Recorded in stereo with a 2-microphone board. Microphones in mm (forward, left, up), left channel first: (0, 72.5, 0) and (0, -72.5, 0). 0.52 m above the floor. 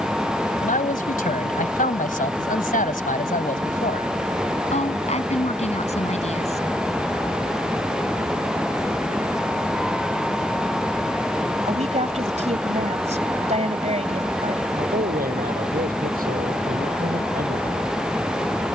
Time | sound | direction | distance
0.6 | a man speaking | 70° left (ahead or behind) | ?
4.7 | a woman speaking | 50° left (ahead or behind) | ?
11.7 | a woman speaking | 50° right (ahead or behind) | ?
14.8 | a man speaking | 80° right | ?